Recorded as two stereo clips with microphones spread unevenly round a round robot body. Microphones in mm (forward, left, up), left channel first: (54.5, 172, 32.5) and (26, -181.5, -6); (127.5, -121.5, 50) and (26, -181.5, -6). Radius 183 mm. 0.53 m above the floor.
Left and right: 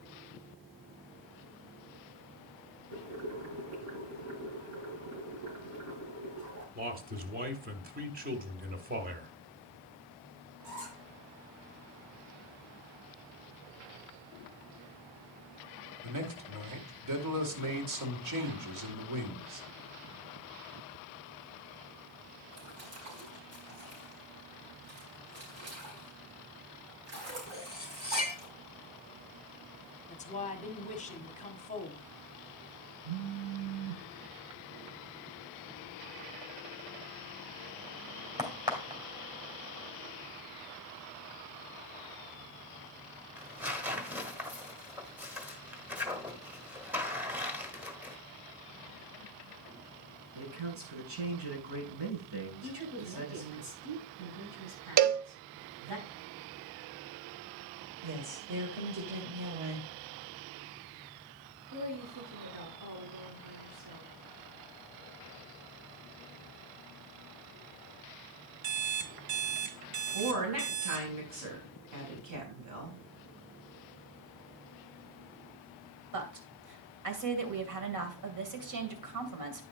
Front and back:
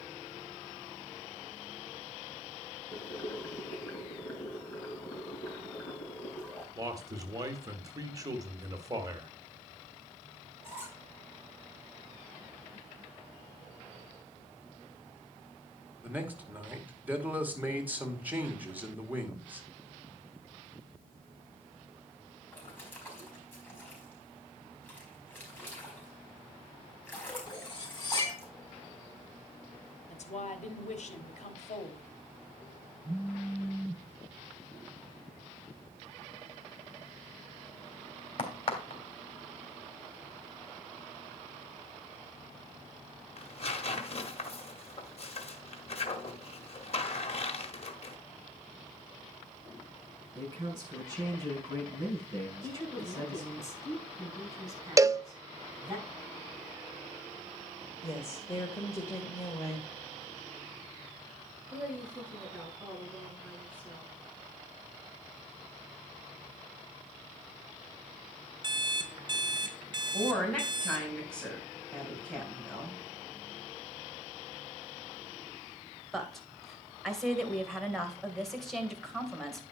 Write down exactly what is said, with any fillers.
Lost his wife and three children in a fire. The next night, Daedalus made some changes in the wings. That's why I didn't wish him to come forward. It accounts for the change in a great many things. Besides in steep adventurous paths. That. Yes, they are coming to take me away. What are you thinking about all alone by yourself? Or a necktie mixer, added Captain Bell. But I say that we have had enough of this exchange of compliments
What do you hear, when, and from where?
2.9 s boiling: 50° right, 5 m
6.8 s a man speaking: 150° right, 1.3 m
10.6 s a squeak: 75° right, 6 m
16.0 s a man speaking: 95° right, 2.5 m
22.5 s a splash: 50° right, 4.5 m
27.5 s cutlery clinking: 25° right, 3.5 m
30.1 s a woman speaking: 20° left, 1.3 m
33.0 s a phone buzzing: 100° right, 8 m
38.4 s a crack: 15° right, 3 m
43.4 s tearing paper: 10° right, 1.6 m
50.4 s a man speaking: 100° right, 8 m
52.6 s a woman speaking: 95° right, 6 m
55.0 s a cowbell: 115° right, 0.5 m
58.0 s a woman speaking: 45° right, 1.9 m
61.7 s a woman speaking: 75° right, 6.5 m
68.6 s an alarm clock: 115° right, 0.9 m
70.1 s a woman speaking: 60° right, 4.5 m
76.1 s a woman speaking: 65° right, 2.5 m